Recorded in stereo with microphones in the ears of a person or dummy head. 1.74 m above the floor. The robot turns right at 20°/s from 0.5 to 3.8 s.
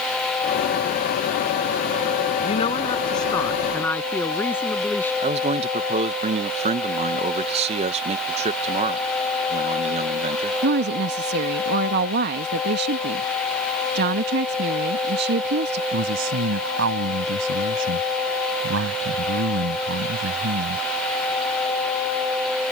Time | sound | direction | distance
2.4 | a woman speaking | 40° left (ahead or behind) | ?
5.2 | a man speaking | 40° right (ahead or behind) | ?
10.6 | a woman speaking | 70° right (ahead or behind) | ?
15.9 | a man speaking | 75° right (ahead or behind) | ?